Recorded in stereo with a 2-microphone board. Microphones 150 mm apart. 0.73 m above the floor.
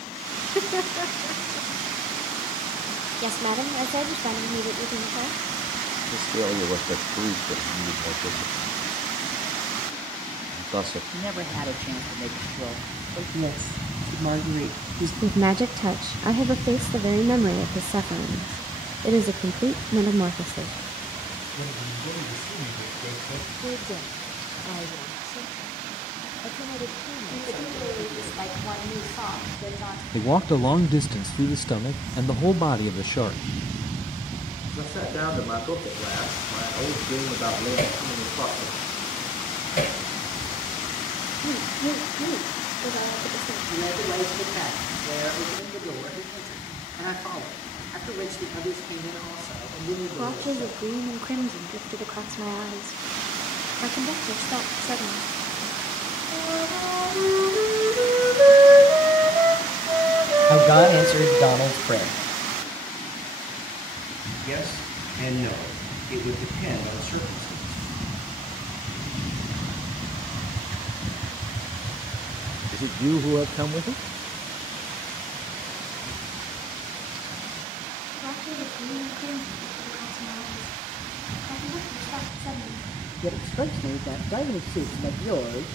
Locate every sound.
0.4 s laughter: 15° left (ahead or behind), 2 m
3.2 s a woman speaking: 45° right (ahead or behind), 1.2 m
6.1 s a man speaking: 30° right (ahead or behind), 0.8 m
11.1 s a man speaking: 15° right (ahead or behind), 1.5 m
13.3 s a woman speaking: 60° right (ahead or behind), 1.3 m
15.2 s a woman speaking: 25° right (ahead or behind), 0.5 m
21.6 s a man speaking: 70° left (ahead or behind), 4.5 m
23.6 s a woman speaking: 25° left (ahead or behind), 1.9 m
27.3 s a woman speaking: 20° left (ahead or behind), 7 m
30.1 s a man speaking: 30° left (ahead or behind), 0.6 m
34.7 s a man speaking: 15° left (ahead or behind), 8 m
37.8 s hammering: 65° left (ahead or behind), 2.5 m
41.4 s a woman speaking: 70° left (ahead or behind), 3.5 m
43.7 s a man speaking: 20° left (ahead or behind), 6 m
50.2 s a woman speaking: 15° right (ahead or behind), 2 m
56.3 s a flute: 10° right (ahead or behind), 6 m
60.5 s a man speaking: 30° left (ahead or behind), 3.5 m
64.5 s a man speaking: 85° left, 7.5 m
70.4 s tapping: 15° right (ahead or behind), 3 m
72.7 s a man speaking: 20° right (ahead or behind), 0.6 m
78.2 s a woman speaking: 10° right (ahead or behind), 9.5 m
83.2 s a man speaking: 30° left (ahead or behind), 1.4 m